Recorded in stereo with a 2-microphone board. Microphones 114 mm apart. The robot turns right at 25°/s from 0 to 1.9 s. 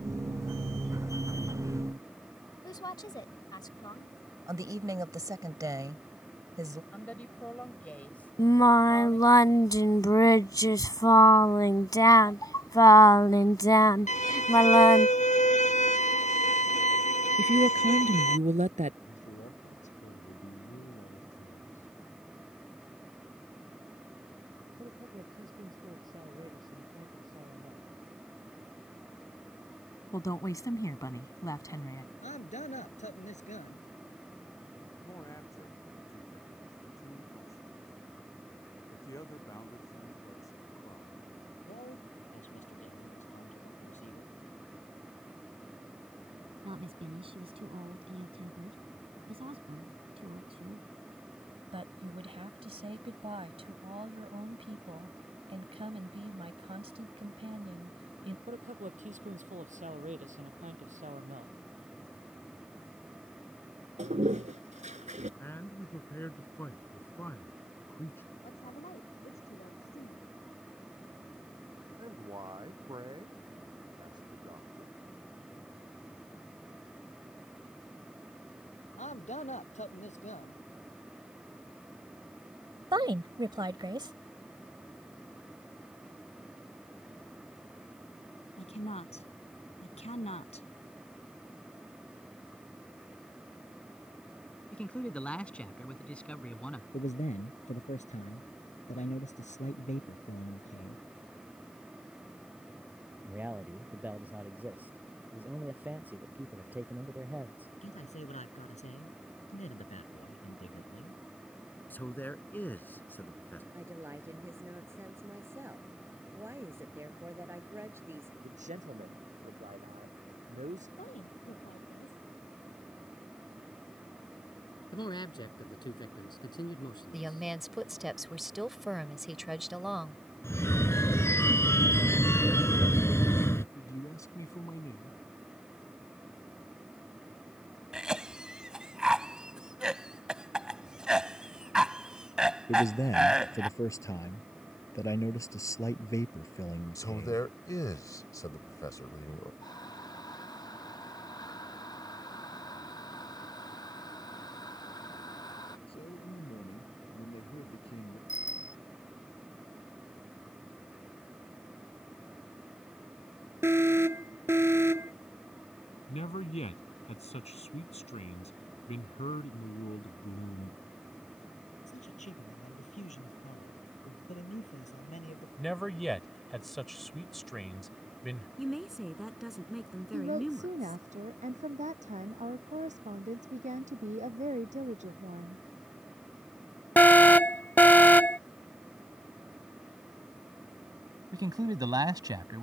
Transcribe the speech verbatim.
Whose watch is it? asked Ron. On the evening of the second day, his under the prolonged gaze. My London Bridge is falling down, falling down. My London. If you are kind to me, you will let that. Well, don't waste them here, Bunny, laughed Henriette. I'm done up tutting this gun. More after. If the other bounded friend gets across. Well, asked Mister Bentley as Tom turned the receiver. Not Miss Benny, she was too old and ill-tempered. Miss Osborne, too old too. But you would have to say goodbye to all your own people and come and be my constant companion. And put a couple of teaspoons full of saleratus in a pint of sour milk. And we prepared to fight the final creature. Let's have a night. It's too late to see. And why, pray? asked the doctor. I'm done up tutting this gun. Fine, replied Grace. I cannot. I cannot. We concluded the last chapter with the discovery of one of... It was then, for the first time, that I noticed a slight vapor forming in the cave. In reality, the bell does not exist. It is only a fancy that people have taken into their heads. Can't I say what I've got to say? Committed the fat boy indignantly. So there is, said the professor. I delight in his nonsense myself. Why is it, therefore, that I grudge these... The gentleman, replied I, knows... Funny, replied Grace. The more abject of the two victims continued motionless. The young man's footsteps were still firm as he trudged along. Did you ask me for my name? It was then, for the first time, that I noticed a slight vapor filling the So cave. There is, said the professor, leaning over. So in the morning, when they heard the king... Never yet had such sweet strains been heard in the world of gloom. Such a chicken and a diffusion of color. But a new face on many of the... Never yet had such sweet strains been... You may say that doesn't make them very he wrote numerous. Soon after, and from that time our correspondence began to be a very diligent one. We concluded the last chapter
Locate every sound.
2.6 s a woman speaking: 35° left (ahead or behind)
4.5 s a woman speaking: 30° right (ahead or behind)
6.9 s a woman speaking: 10° left (ahead or behind)
8.4 s singing: 30° left (ahead or behind)
14.1 s a violin: 75° left (ahead or behind)
17.4 s a woman speaking: 75° right (ahead or behind)
19.1 s a man speaking: 80° left
24.8 s a man speaking: 35° right (ahead or behind)
30.1 s a woman speaking: 30° left (ahead or behind)
32.2 s a man speaking: 80° left
35.0 s a man speaking: 25° left (ahead or behind)
41.7 s a man speaking: 85° left
46.6 s a woman speaking: 50° right (ahead or behind)
51.7 s a woman speaking: 55° right (ahead or behind)
58.5 s a man speaking: 85° right
64.0 s a toilet flushing: 75° right (ahead or behind)
65.4 s a man speaking: 20° left (ahead or behind)
68.4 s a woman speaking: 65° left (ahead or behind)
72.0 s a man speaking: 35° right (ahead or behind)
79.0 s a man speaking: 70° left (ahead or behind)
82.9 s a woman speaking: 35° right (ahead or behind)
88.6 s a woman speaking: 60° left (ahead or behind)
94.7 s a man speaking: 10° left (ahead or behind)
96.9 s a man speaking: 75° left (ahead or behind)
103.2 s a man speaking: 15° right (ahead or behind)
107.8 s a man speaking: 75° left (ahead or behind)
111.9 s a man speaking: 15° left (ahead or behind)
113.7 s a woman speaking: 20° right (ahead or behind)
118.4 s a man speaking: 85° right
121.0 s a woman speaking: 80° left
124.9 s a man speaking: 35° left (ahead or behind)
127.1 s a woman speaking: centre (ahead or behind)
130.4 s a phone ringing: 20° left (ahead or behind)
133.8 s a man speaking: 25° left (ahead or behind)
137.9 s a cough: 5° right (ahead or behind)
142.7 s a man speaking: 25° left (ahead or behind)
146.9 s a man speaking: 30° left (ahead or behind)
149.6 s breathing: 35° left (ahead or behind)
155.9 s a man speaking: 50° left (ahead or behind)
158.3 s a bicycle bell: 70° left (ahead or behind)
163.6 s an alarm: 20° right (ahead or behind)
166.1 s a man speaking: 60° left (ahead or behind)
171.9 s a man speaking: 75° left (ahead or behind)
175.6 s a man speaking: centre (ahead or behind)
178.6 s a woman speaking: 5° right (ahead or behind)
180.1 s a woman speaking: 80° right
187.0 s an alarm: 15° left (ahead or behind)
191.3 s a man speaking: 35° right (ahead or behind)